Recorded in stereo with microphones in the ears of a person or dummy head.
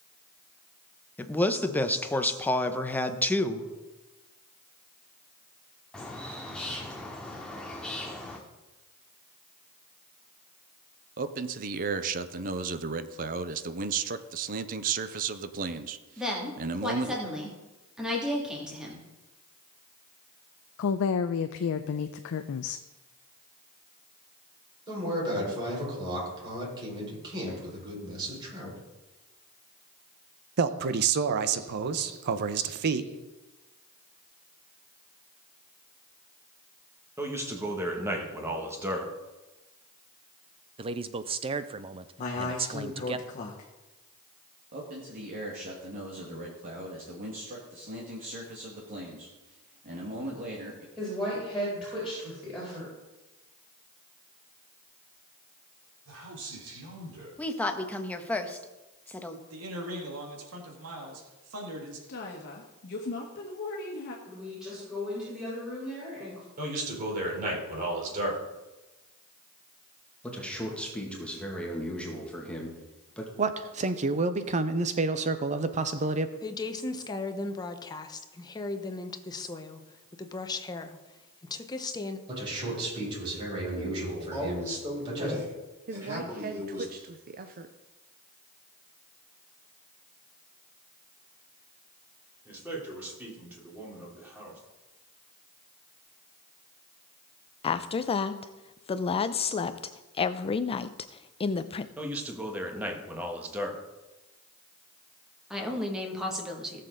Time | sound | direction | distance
1.2 | a man speaking | 10° left (ahead or behind) | 0.8 m
5.9 | a bird | 5° left (ahead or behind) | 1.2 m
11.2 | a man speaking | 45° right (ahead or behind) | 0.8 m
16.2 | a woman speaking | 5° right (ahead or behind) | 2.5 m
20.8 | a woman speaking | 70° left (ahead or behind) | 0.5 m
24.9 | a man speaking | 25° right (ahead or behind) | 5 m
30.6 | a man speaking | 60° right (ahead or behind) | 0.7 m
37.2 | a man speaking | 15° right (ahead or behind) | 2.0 m
40.8 | a man speaking | 30° right (ahead or behind) | 0.6 m
42.2 | a man speaking | 40° left (ahead or behind) | 1.5 m
44.7 | a man speaking | 50° right (ahead or behind) | 1.9 m
51.0 | a woman speaking | centre (ahead or behind) | 4.5 m
56.0 | a man speaking | 75° right (ahead or behind) | 3.5 m
57.4 | a woman speaking | 10° left (ahead or behind) | 1.1 m
59.5 | a man speaking | 85° right | 2 m
62.1 | a woman speaking | 60° left (ahead or behind) | 1.6 m
64.2 | a woman speaking | 5° right (ahead or behind) | 6 m
66.6 | a man speaking | 45° right (ahead or behind) | 4 m
70.2 | a man speaking | 10° left (ahead or behind) | 2 m
73.4 | a man speaking | 40° right (ahead or behind) | 0.7 m
76.4 | a woman speaking | 25° left (ahead or behind) | 1.1 m
82.3 | a man speaking | 30° right (ahead or behind) | 7 m
84.3 | a man speaking | 15° right (ahead or behind) | 4.5 m
85.9 | a woman speaking | 50° right (ahead or behind) | 0.7 m
92.5 | a man speaking | 10° right (ahead or behind) | 3.5 m
97.6 | a woman speaking | 25° left (ahead or behind) | 0.6 m
102.0 | a man speaking | 5° right (ahead or behind) | 1.4 m
105.5 | a woman speaking | centre (ahead or behind) | 1.9 m